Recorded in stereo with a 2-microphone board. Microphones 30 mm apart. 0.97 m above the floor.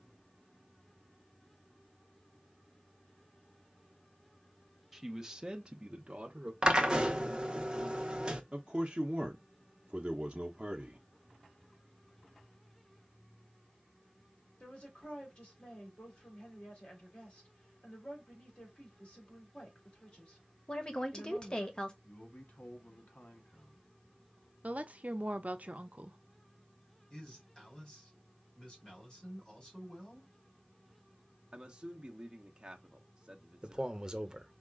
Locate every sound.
4.9 s a man speaking: 15° right (ahead or behind), 0.7 m; by 6.5 s 50° right (ahead or behind), 0.8 m
6.6 s a drill: 35° right (ahead or behind), 0.8 m
8.5 s a man speaking: 35° right (ahead or behind), 0.6 m
14.6 s a woman speaking: 35° left (ahead or behind), 2.5 m
20.7 s a woman speaking: 25° left (ahead or behind), 0.8 m
22.0 s a man speaking: 65° left (ahead or behind), 1.3 m
24.6 s a woman speaking: 60° right (ahead or behind), 0.7 m
27.1 s a man speaking: 25° left (ahead or behind), 3 m
31.5 s a man speaking: 35° right (ahead or behind), 1.1 m
33.6 s a man speaking: 25° right (ahead or behind), 0.7 m